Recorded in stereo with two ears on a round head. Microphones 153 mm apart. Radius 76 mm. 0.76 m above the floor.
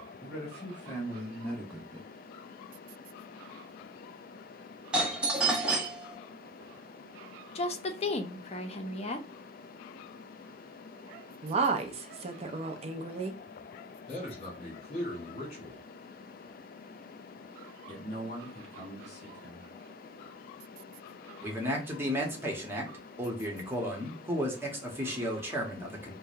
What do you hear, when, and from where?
0.2 s a man speaking: 40° left (ahead or behind), 1.6 m; by 2.1 s 20° right (ahead or behind), 0.9 m
4.9 s a doorbell: 5° right (ahead or behind), 0.8 m
7.5 s a woman speaking: 35° left (ahead or behind), 0.6 m
11.4 s a woman speaking: 35° right (ahead or behind), 0.6 m
14.1 s a man speaking: 40° left (ahead or behind), 2.5 m
17.9 s a man speaking: 45° left (ahead or behind), 1.9 m
21.4 s a man speaking: 15° right (ahead or behind), 1.1 m